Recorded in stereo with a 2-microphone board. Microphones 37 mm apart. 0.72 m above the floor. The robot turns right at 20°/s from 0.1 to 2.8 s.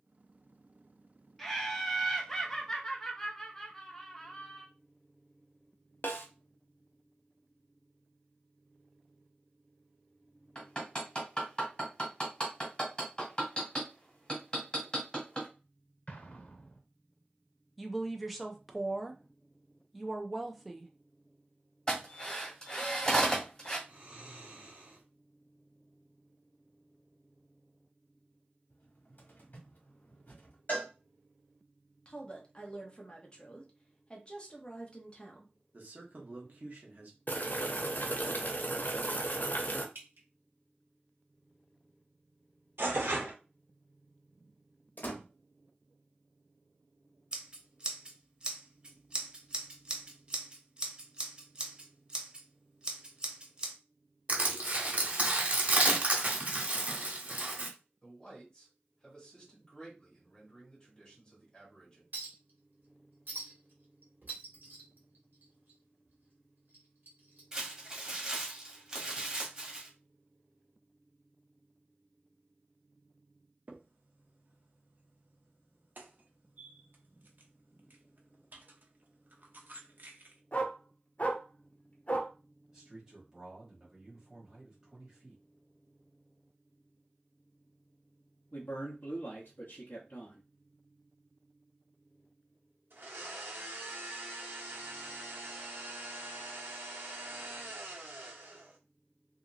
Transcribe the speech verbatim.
You believe yourself poor? You are wealthy. Talbot, I learned from my betrothed, had just arrived in town. The circumlocution has... have assisted greatly in rendering the traditions of the Aborigines. The streets are broad and of a uniform height of twenty feet. We burned blue lights, but she kept on.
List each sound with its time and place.
1.4 s laughter: 5° left (ahead or behind), 0.7 m; by 4.7 s 10° left (ahead or behind), 0.7 m
6.0 s a snare drum: 70° left (ahead or behind), 0.5 m
10.6 s hammering: 25° left (ahead or behind), 1.6 m
16.1 s an explosion: 35° left (ahead or behind), 0.7 m
17.8 s a woman speaking: centre (ahead or behind), 0.6 m
21.9 s a drill: 15° left (ahead or behind), 1.8 m
23.9 s snoring: 50° right (ahead or behind), 1.2 m
28.7 s a cupboard door: 50° left (ahead or behind), 1.6 m
30.7 s a cowbell: 50° left (ahead or behind), 1.5 m
32.0 s a woman speaking: 25° left (ahead or behind), 0.9 m
35.7 s a man speaking: 55° right (ahead or behind), 1.1 m
37.3 s boiling: 55° left (ahead or behind), 0.6 m
40.0 s dripping: 80° right, 1.1 m
42.8 s tearing paper: 80° right, 0.8 m
45.0 s a door slam: 55° left (ahead or behind), 0.9 m
47.3 s scissors: 25° right (ahead or behind), 0.6 m
54.3 s crushing: 45° right (ahead or behind), 1.0 m
58.0 s a man speaking: 15° left (ahead or behind), 1.8 m
62.1 s a clink: 65° right (ahead or behind), 1.4 m
67.5 s crumpling: 20° right (ahead or behind), 1.3 m
73.7 s a crack: 55° right (ahead or behind), 0.6 m
80.5 s a dog barking: 40° left (ahead or behind), 0.6 m
82.7 s a man speaking: 20° right (ahead or behind), 1.6 m
88.5 s a man speaking: 55° left (ahead or behind), 0.8 m
92.9 s a blender: 75° right (ahead or behind), 1.0 m